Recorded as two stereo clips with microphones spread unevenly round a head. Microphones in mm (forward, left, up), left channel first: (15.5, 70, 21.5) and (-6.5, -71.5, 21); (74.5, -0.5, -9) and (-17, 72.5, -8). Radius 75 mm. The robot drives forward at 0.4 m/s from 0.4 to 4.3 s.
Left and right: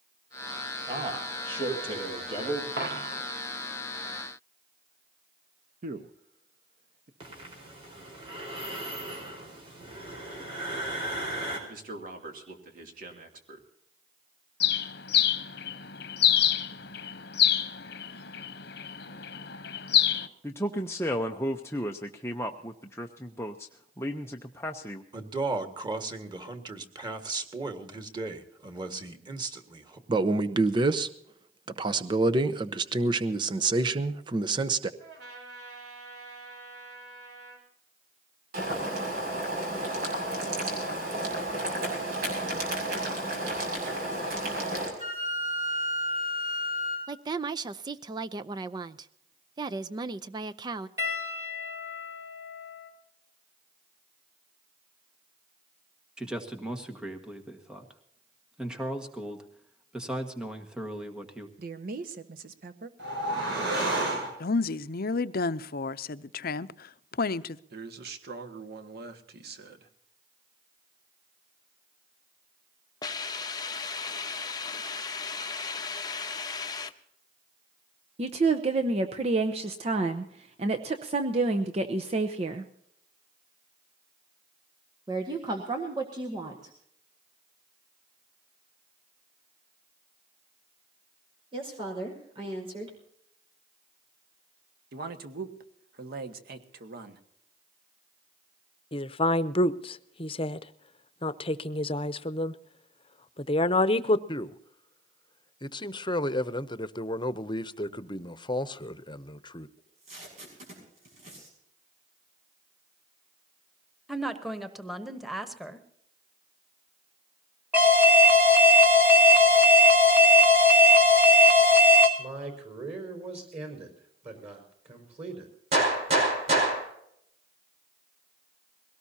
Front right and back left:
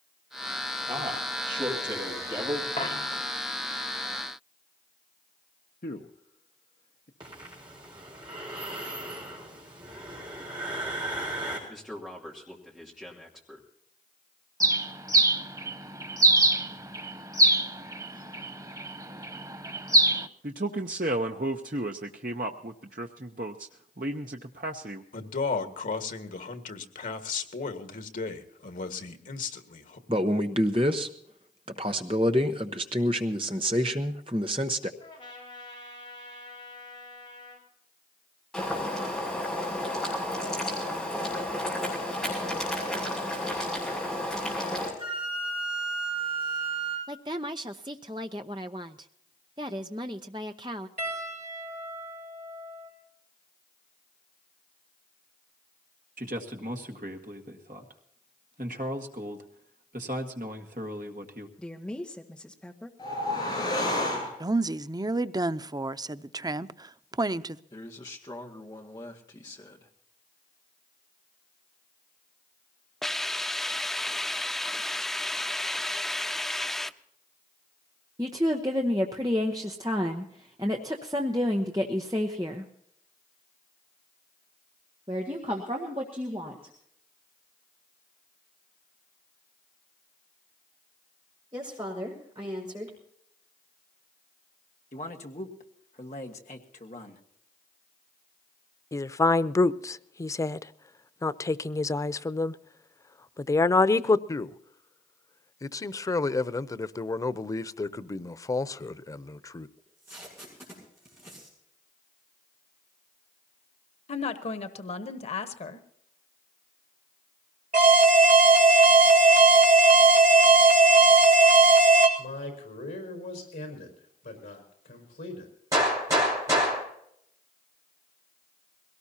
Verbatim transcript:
Ah, short-tailed devil. Phew. Mister Roberts looked at his gem expert. They took in sail and hove to as they came up with the drifting boats, laden to capacity. A dog crossing the hunter's path spoiled his day, unless he instantly hooked. But when we do this, the possibility of distinguishing the sensation from the sense step. Like them, I shall seek till I get what I want. That is money to buy a cow. She jested most agreeably, they thought. And Charles Gould, besides knowing thoroughly what he... Dear me, said Missus Pepper. Jonesy's nearly done for, said the tramp, pointing to... There is a stronger one left, he said. You two have given me a pretty anxious time, and it took some doing to get you safe here. Where do you come from and what do you want? Yes, father, I answered. She wanted to whoop, her legs ached to run. These are fine brutes, he said, not taking his eyes from them, but they are not equal to you. It seems fairly evident that if there were no beliefs, there could be no falsehood and no truth. I'm not going up to London to ask her. My career was ended, but not completed.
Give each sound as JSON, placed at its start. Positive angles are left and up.
{"t": 0.9, "sound": "a man speaking", "azimuth_deg": -155, "distance_m": 6.5}
{"t": 2.8, "sound": "a dropped coin", "azimuth_deg": -85, "distance_m": 3.5}
{"t": 5.8, "sound": "a man speaking", "azimuth_deg": -65, "distance_m": 1.0}
{"t": 7.2, "sound": "breathing", "azimuth_deg": -155, "distance_m": 4.5}
{"t": 11.7, "sound": "a man speaking", "azimuth_deg": -130, "distance_m": 3.0}
{"t": 14.6, "sound": "a bird", "azimuth_deg": 80, "distance_m": 0.9}
{"t": 20.4, "sound": "a man speaking", "azimuth_deg": 155, "distance_m": 0.7}
{"t": 25.1, "sound": "a man speaking", "azimuth_deg": -35, "distance_m": 1.7}
{"t": 30.1, "sound": "a man speaking", "azimuth_deg": -160, "distance_m": 0.8}
{"t": 35.0, "sound": "a trumpet", "azimuth_deg": -95, "distance_m": 7.0}
{"t": 38.5, "sound": "boiling", "azimuth_deg": -125, "distance_m": 6.0}
{"t": 45.0, "sound": "a flute", "azimuth_deg": -155, "distance_m": 9.0}
{"t": 47.1, "sound": "a woman speaking", "azimuth_deg": -160, "distance_m": 0.6}
{"t": 51.0, "sound": "a piano", "azimuth_deg": -170, "distance_m": 7.0}
{"t": 56.2, "sound": "a man speaking", "azimuth_deg": 175, "distance_m": 1.6}
{"t": 61.6, "sound": "a woman speaking", "azimuth_deg": -125, "distance_m": 1.3}
{"t": 63.0, "sound": "a whoosh", "azimuth_deg": -100, "distance_m": 9.0}
{"t": 64.4, "sound": "a woman speaking", "azimuth_deg": 85, "distance_m": 0.6}
{"t": 67.7, "sound": "a man speaking", "azimuth_deg": -105, "distance_m": 1.7}
{"t": 73.0, "sound": "a hiss", "azimuth_deg": 50, "distance_m": 0.6}
{"t": 78.2, "sound": "a woman speaking", "azimuth_deg": -150, "distance_m": 0.8}
{"t": 85.1, "sound": "a woman speaking", "azimuth_deg": -160, "distance_m": 1.7}
{"t": 91.5, "sound": "a woman speaking", "azimuth_deg": -155, "distance_m": 5.5}
{"t": 94.9, "sound": "a man speaking", "azimuth_deg": -85, "distance_m": 1.6}
{"t": 98.9, "sound": "a woman speaking", "azimuth_deg": 25, "distance_m": 0.6}
{"t": 104.3, "sound": "a man speaking", "azimuth_deg": 20, "distance_m": 0.7}
{"t": 109.8, "sound": "tape being pulled", "azimuth_deg": -145, "distance_m": 6.0}
{"t": 114.1, "sound": "a woman speaking", "azimuth_deg": -10, "distance_m": 1.1}
{"t": 117.7, "sound": "an alarm", "azimuth_deg": 180, "distance_m": 2.0}
{"t": 122.2, "sound": "a man speaking", "azimuth_deg": -55, "distance_m": 4.5}
{"t": 125.7, "sound": "a gunshot", "azimuth_deg": -150, "distance_m": 5.0}